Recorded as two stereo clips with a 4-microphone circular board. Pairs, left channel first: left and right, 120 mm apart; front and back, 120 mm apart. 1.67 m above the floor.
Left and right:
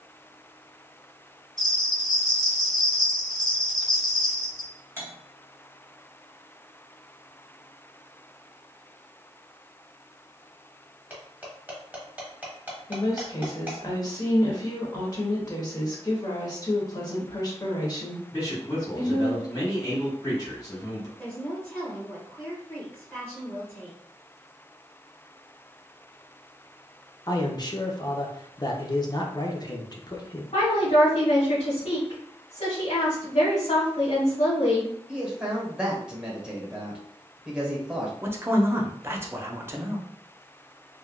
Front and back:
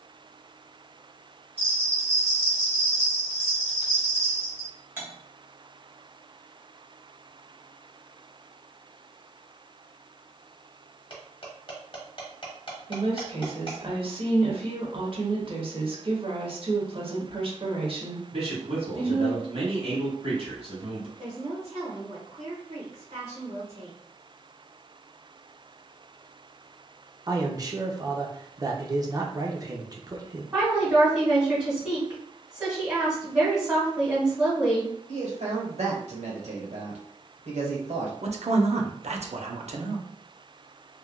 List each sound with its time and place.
1.6 s a bell: 35° left, 1.0 m
5.0 s cutlery clinking: 130° right, 1.0 m
11.1 s cutlery clinking: 15° right, 1.1 m
12.9 s a woman speaking: 145° left, 1.0 m
18.3 s a man speaking: 145° left, 1.7 m
21.2 s a woman speaking: 165° left, 1.4 m
27.3 s a man speaking: 130° left, 0.5 m
30.5 s a woman speaking: 115° left, 1.5 m
35.1 s a man speaking: 170° right, 1.0 m
38.2 s a man speaking: 160° right, 0.6 m